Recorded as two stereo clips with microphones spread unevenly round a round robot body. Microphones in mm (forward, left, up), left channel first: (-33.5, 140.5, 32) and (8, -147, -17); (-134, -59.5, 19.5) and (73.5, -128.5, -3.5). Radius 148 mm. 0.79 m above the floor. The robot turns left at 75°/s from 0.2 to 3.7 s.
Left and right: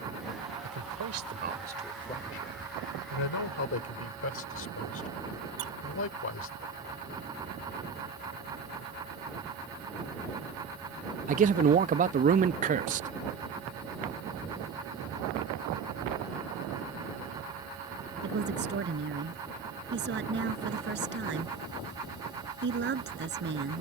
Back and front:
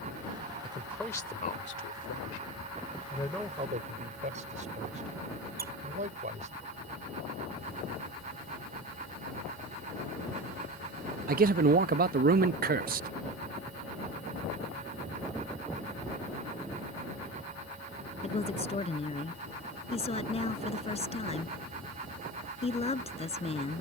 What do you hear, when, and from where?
0.6 s a man speaking: 80° right; by 6.6 s 50° left
5.6 s a squeak: 65° right
11.3 s a man speaking: 35° right
18.2 s a woman speaking: 135° right